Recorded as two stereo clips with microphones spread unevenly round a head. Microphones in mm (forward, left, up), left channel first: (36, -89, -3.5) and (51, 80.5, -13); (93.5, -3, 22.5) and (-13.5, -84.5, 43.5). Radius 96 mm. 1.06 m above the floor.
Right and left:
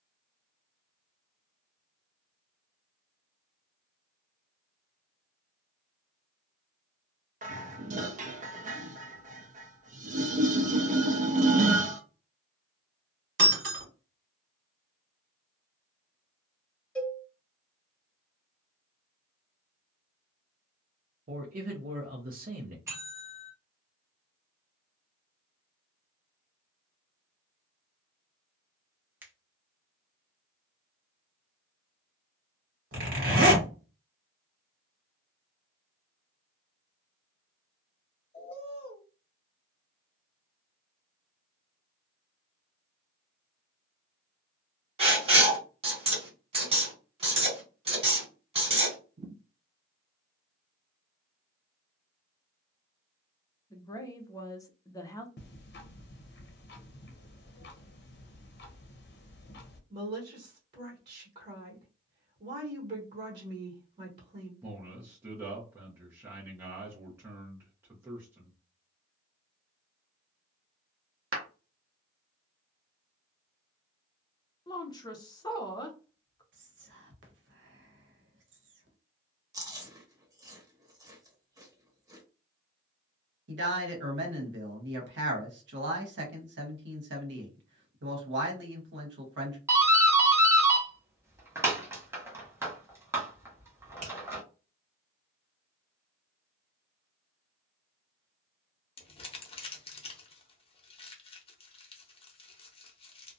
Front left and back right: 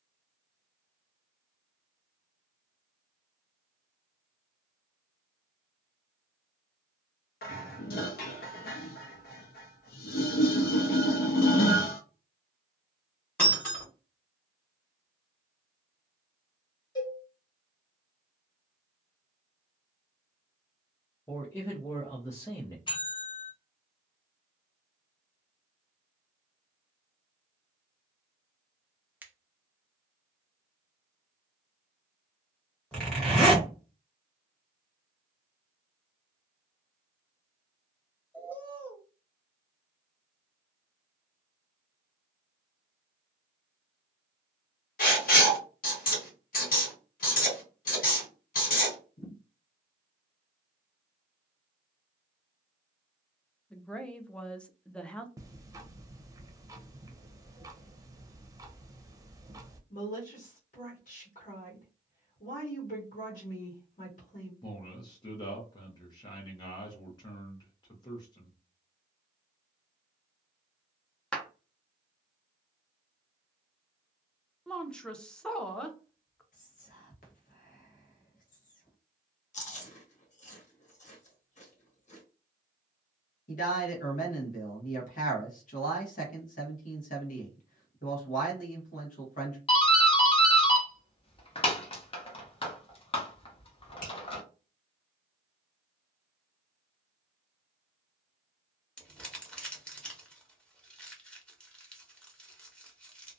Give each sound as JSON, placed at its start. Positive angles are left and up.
{"t": 7.4, "sound": "dishes clattering", "azimuth_deg": 40, "distance_m": 0.6}
{"t": 13.4, "sound": "breaking glass", "azimuth_deg": 120, "distance_m": 1.2}
{"t": 16.9, "sound": "a cowbell", "azimuth_deg": -20, "distance_m": 1.1}
{"t": 21.3, "sound": "a man speaking", "azimuth_deg": 95, "distance_m": 0.5}
{"t": 22.9, "sound": "a bell", "azimuth_deg": 20, "distance_m": 1.0}
{"t": 29.2, "sound": "a finger snap", "azimuth_deg": 140, "distance_m": 0.5}
{"t": 32.9, "sound": "a zipper", "azimuth_deg": 120, "distance_m": 1.1}
{"t": 38.3, "sound": "a bird", "azimuth_deg": -40, "distance_m": 1.0}
{"t": 45.0, "sound": "writing", "azimuth_deg": 35, "distance_m": 1.5}
{"t": 49.2, "sound": "a thud", "azimuth_deg": 35, "distance_m": 1.5}
{"t": 53.7, "sound": "a woman speaking", "azimuth_deg": -30, "distance_m": 0.5}
{"t": 55.4, "sound": "ticking", "azimuth_deg": -75, "distance_m": 0.7}
{"t": 59.9, "sound": "a woman speaking", "azimuth_deg": 35, "distance_m": 1.2}
{"t": 64.6, "sound": "a man speaking", "azimuth_deg": 20, "distance_m": 0.8}
{"t": 71.3, "sound": "a clap", "azimuth_deg": 115, "distance_m": 0.7}
{"t": 74.7, "sound": "a woman speaking", "azimuth_deg": -35, "distance_m": 0.7}
{"t": 76.5, "sound": "whispering", "azimuth_deg": 75, "distance_m": 0.9}
{"t": 79.5, "sound": "chewing", "azimuth_deg": 15, "distance_m": 1.1}
{"t": 83.5, "sound": "a man speaking", "azimuth_deg": 70, "distance_m": 1.0}
{"t": 89.7, "sound": "a doorbell", "azimuth_deg": 15, "distance_m": 0.8}
{"t": 94.0, "sound": "a finger snap", "azimuth_deg": 35, "distance_m": 1.4}
{"t": 99.0, "sound": "crumpling", "azimuth_deg": -50, "distance_m": 0.8}